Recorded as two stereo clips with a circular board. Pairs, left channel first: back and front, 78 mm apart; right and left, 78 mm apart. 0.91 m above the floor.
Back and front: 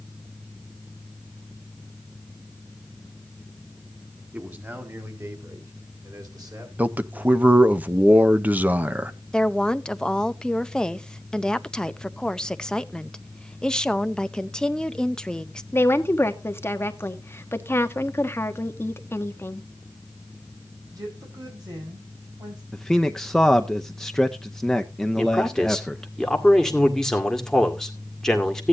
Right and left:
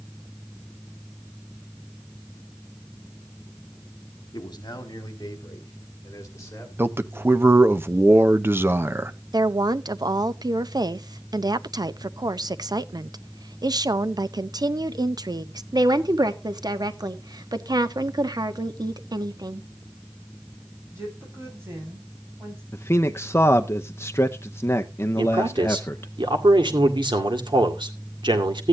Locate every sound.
4.3 s a man speaking: 70° right, 2.5 m; by 6.7 s 35° right, 4 m
6.8 s a man speaking: 55° left, 0.7 m
9.3 s a woman speaking: 100° left, 0.6 m
15.7 s a woman speaking: 120° left, 1.1 m
20.9 s a woman speaking: 30° left, 8 m
22.7 s a man speaking: 100° right, 0.7 m
25.2 s a man speaking: 95° left, 2 m